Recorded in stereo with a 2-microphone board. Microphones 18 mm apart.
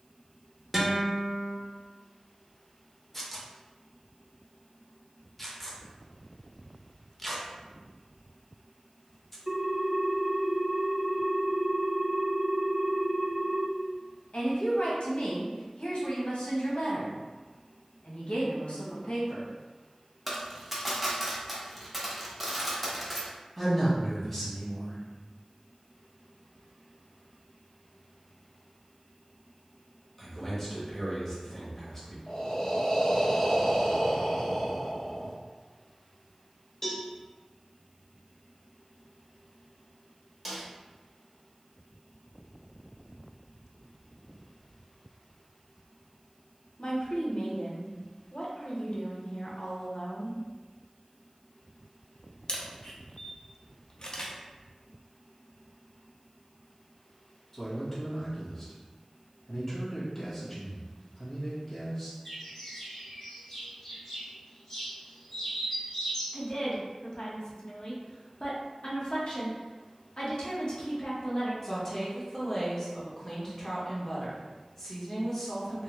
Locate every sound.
0.7 s a guitar: 15° right (ahead or behind), 0.7 m
3.1 s tearing paper: 5° left (ahead or behind), 0.6 m
9.5 s a ringtone: 30° right (ahead or behind), 0.8 m
14.3 s a woman speaking: 75° left (ahead or behind), 0.9 m
20.3 s a dropped coin: centre (ahead or behind), 0.7 m
23.6 s a man speaking: 15° left (ahead or behind), 1.4 m
30.2 s a man speaking: 20° left (ahead or behind), 1.4 m
32.3 s breathing: 50° left (ahead or behind), 0.9 m
36.8 s a cowbell: 20° left (ahead or behind), 0.8 m
40.5 s a snare drum: 15° right (ahead or behind), 1.0 m
46.8 s a woman speaking: 55° left (ahead or behind), 0.7 m
52.5 s a camera shutter: 45° left (ahead or behind), 0.5 m
57.5 s a man speaking: 20° left (ahead or behind), 1.4 m
62.2 s a bird: 25° left (ahead or behind), 1.3 m
66.3 s a woman speaking: 55° left (ahead or behind), 1.0 m
71.6 s a woman speaking: 25° left (ahead or behind), 1.1 m